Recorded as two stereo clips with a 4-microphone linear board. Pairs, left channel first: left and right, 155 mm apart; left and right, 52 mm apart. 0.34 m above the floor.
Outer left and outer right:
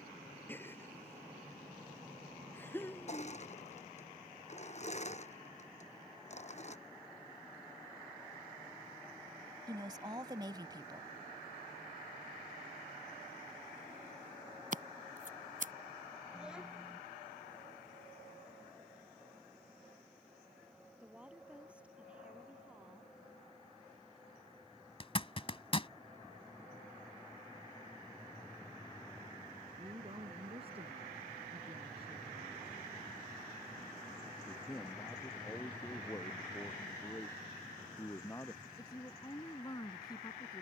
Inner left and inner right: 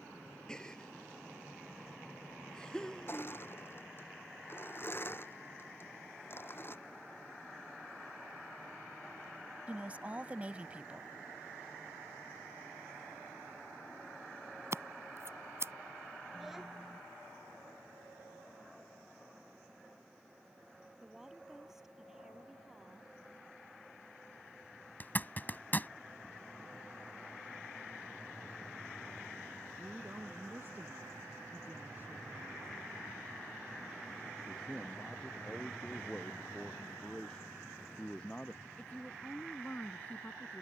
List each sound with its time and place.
0.5 s a gasp: 15° left (ahead or behind)
3.1 s crushing: 45° left (ahead or behind)
9.7 s a woman speaking: 25° right (ahead or behind)
14.7 s scissors: 55° right (ahead or behind)
16.3 s a child speaking: 5° right (ahead or behind)
21.0 s a woman speaking: 10° right (ahead or behind)
25.0 s a zipper: 35° left (ahead or behind)
29.8 s a woman speaking: 35° right (ahead or behind)
34.5 s a man speaking: 15° left (ahead or behind)
38.8 s a woman speaking: 25° left (ahead or behind)